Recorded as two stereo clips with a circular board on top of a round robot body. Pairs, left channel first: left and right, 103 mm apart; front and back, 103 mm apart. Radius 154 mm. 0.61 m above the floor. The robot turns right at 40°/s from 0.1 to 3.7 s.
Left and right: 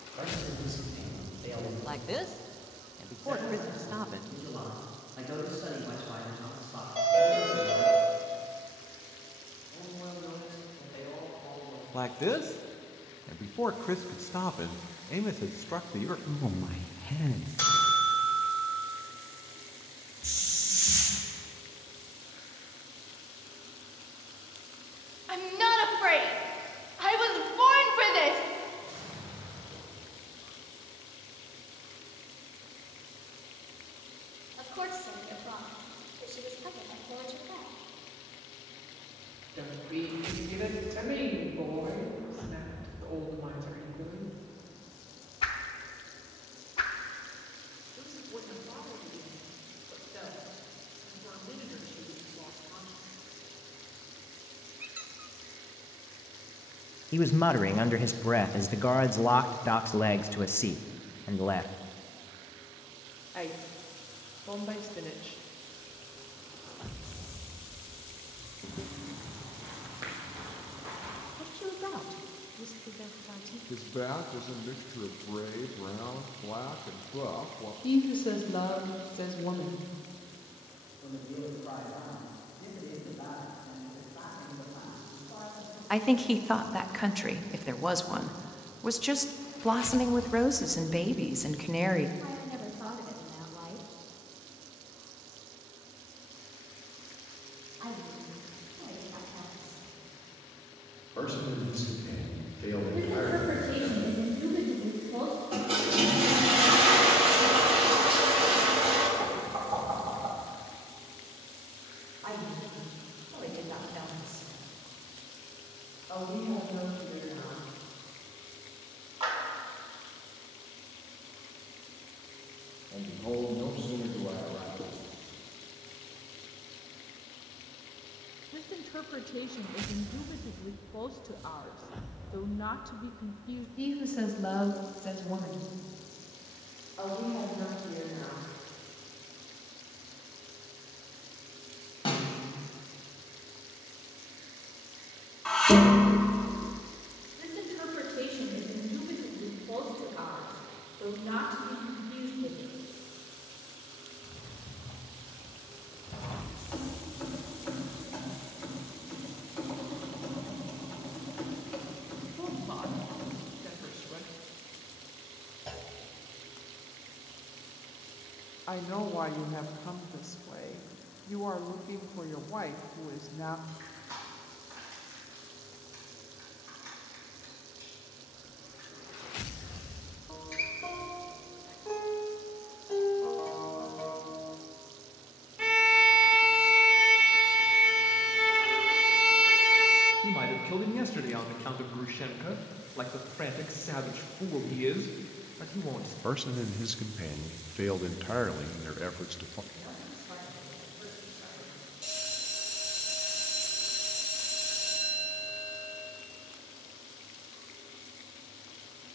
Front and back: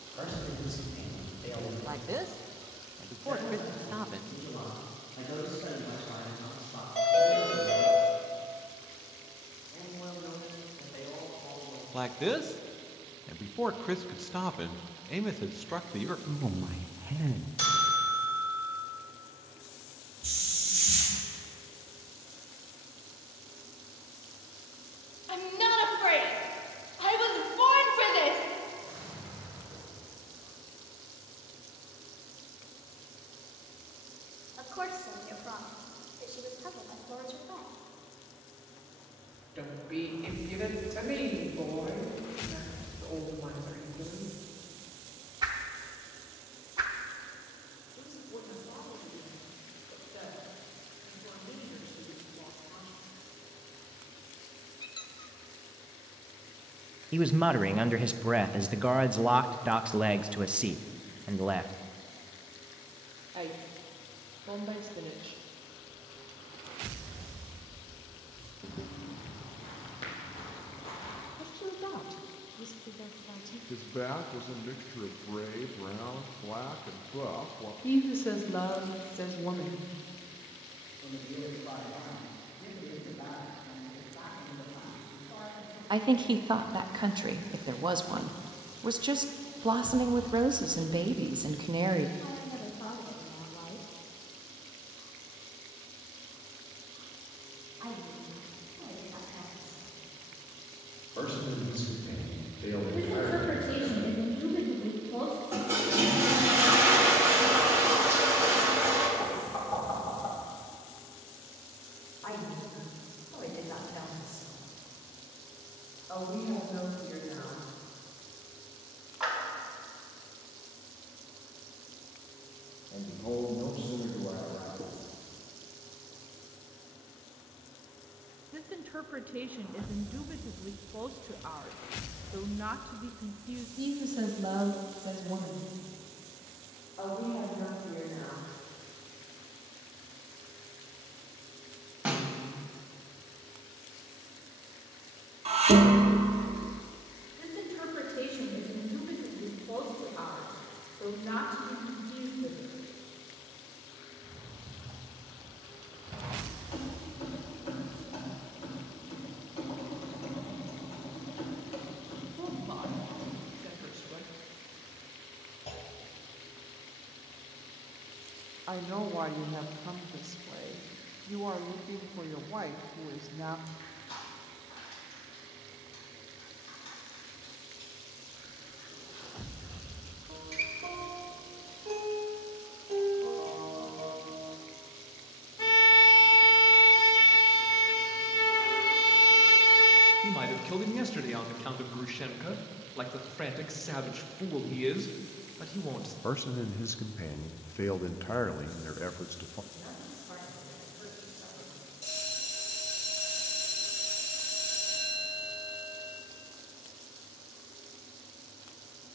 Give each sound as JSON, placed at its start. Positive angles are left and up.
{"t": 0.2, "sound": "a man speaking", "azimuth_deg": -120, "distance_m": 3.5}
{"t": 1.9, "sound": "a man speaking", "azimuth_deg": 165, "distance_m": 0.7}
{"t": 3.2, "sound": "a man speaking", "azimuth_deg": -35, "distance_m": 2.5}
{"t": 7.0, "sound": "a doorbell", "azimuth_deg": -85, "distance_m": 3.0}
{"t": 9.7, "sound": "a man speaking", "azimuth_deg": 45, "distance_m": 3.5}
{"t": 11.9, "sound": "a man speaking", "azimuth_deg": 95, "distance_m": 0.6}
{"t": 16.3, "sound": "a man speaking", "azimuth_deg": 150, "distance_m": 0.5}
{"t": 17.6, "sound": "a buzzer", "azimuth_deg": 25, "distance_m": 3.5}
{"t": 20.2, "sound": "a hiss", "azimuth_deg": -150, "distance_m": 0.6}
{"t": 25.3, "sound": "a shout", "azimuth_deg": -5, "distance_m": 1.1}
{"t": 28.8, "sound": "an explosion", "azimuth_deg": -115, "distance_m": 3.0}
{"t": 34.6, "sound": "a woman speaking", "azimuth_deg": -105, "distance_m": 1.7}
{"t": 39.5, "sound": "a woman speaking", "azimuth_deg": -95, "distance_m": 3.5}
{"t": 45.4, "sound": "a whoosh", "azimuth_deg": 125, "distance_m": 0.8}
{"t": 47.9, "sound": "a woman speaking", "azimuth_deg": 0, "distance_m": 2.5}
{"t": 54.8, "sound": "a squeak", "azimuth_deg": -20, "distance_m": 0.6}
{"t": 57.1, "sound": "a man speaking", "azimuth_deg": 115, "distance_m": 0.6}
{"t": 63.3, "sound": "a woman speaking", "azimuth_deg": 170, "distance_m": 0.8}
{"t": 68.6, "sound": "footsteps", "azimuth_deg": 100, "distance_m": 0.6}
{"t": 71.4, "sound": "a woman speaking", "azimuth_deg": 15, "distance_m": 1.1}
{"t": 73.7, "sound": "a man speaking", "azimuth_deg": 55, "distance_m": 0.6}
{"t": 77.8, "sound": "a woman speaking", "azimuth_deg": 65, "distance_m": 1.1}
{"t": 81.0, "sound": "a man speaking", "azimuth_deg": 40, "distance_m": 3.5}
{"t": 85.9, "sound": "a woman speaking", "azimuth_deg": 180, "distance_m": 0.8}
{"t": 92.2, "sound": "a woman speaking", "azimuth_deg": -20, "distance_m": 1.3}
{"t": 97.8, "sound": "a woman speaking", "azimuth_deg": -130, "distance_m": 3.5}
{"t": 101.2, "sound": "a man speaking", "azimuth_deg": 35, "distance_m": 3.5}
{"t": 102.9, "sound": "a woman speaking", "azimuth_deg": -75, "distance_m": 1.8}
{"t": 105.5, "sound": "a toilet flushing", "azimuth_deg": -115, "distance_m": 1.6}
{"t": 109.2, "sound": "knocking", "azimuth_deg": -60, "distance_m": 2.5}
{"t": 112.2, "sound": "a woman speaking", "azimuth_deg": -65, "distance_m": 3.0}
{"t": 116.1, "sound": "a woman speaking", "azimuth_deg": 55, "distance_m": 3.0}
{"t": 119.2, "sound": "a clap", "azimuth_deg": -100, "distance_m": 3.5}
{"t": 122.9, "sound": "a man speaking", "azimuth_deg": 15, "distance_m": 1.4}
{"t": 124.8, "sound": "writing", "azimuth_deg": -150, "distance_m": 2.0}
{"t": 128.5, "sound": "a woman speaking", "azimuth_deg": 110, "distance_m": 0.7}
{"t": 133.8, "sound": "a woman speaking", "azimuth_deg": 165, "distance_m": 1.4}
{"t": 137.0, "sound": "a woman speaking", "azimuth_deg": 30, "distance_m": 3.0}
{"t": 142.1, "sound": "a snare drum", "azimuth_deg": 100, "distance_m": 1.6}
{"t": 145.4, "sound": "dishes clattering", "azimuth_deg": 175, "distance_m": 0.7}
{"t": 147.4, "sound": "a woman speaking", "azimuth_deg": -65, "distance_m": 3.0}
{"t": 154.2, "sound": "a drawer", "azimuth_deg": 125, "distance_m": 1.0}
{"t": 156.7, "sound": "keys jangling", "azimuth_deg": 10, "distance_m": 2.0}
{"t": 162.4, "sound": "a woman speaking", "azimuth_deg": -145, "distance_m": 1.3}
{"t": 165.7, "sound": "a clunk", "azimuth_deg": 5, "distance_m": 0.8}
{"t": 168.7, "sound": "a woman speaking", "azimuth_deg": 140, "distance_m": 0.8}
{"t": 173.7, "sound": "crushing", "azimuth_deg": -30, "distance_m": 4.0}
{"t": 180.3, "sound": "a guitar", "azimuth_deg": 165, "distance_m": 0.6}
{"t": 185.6, "sound": "a violin", "azimuth_deg": -10, "distance_m": 1.0}
{"t": 190.2, "sound": "a man speaking", "azimuth_deg": 85, "distance_m": 1.2}
{"t": 196.2, "sound": "a man speaking", "azimuth_deg": -10, "distance_m": 0.6}
{"t": 199.7, "sound": "a man speaking", "azimuth_deg": -55, "distance_m": 4.0}
{"t": 202.0, "sound": "a bell", "azimuth_deg": -5, "distance_m": 4.0}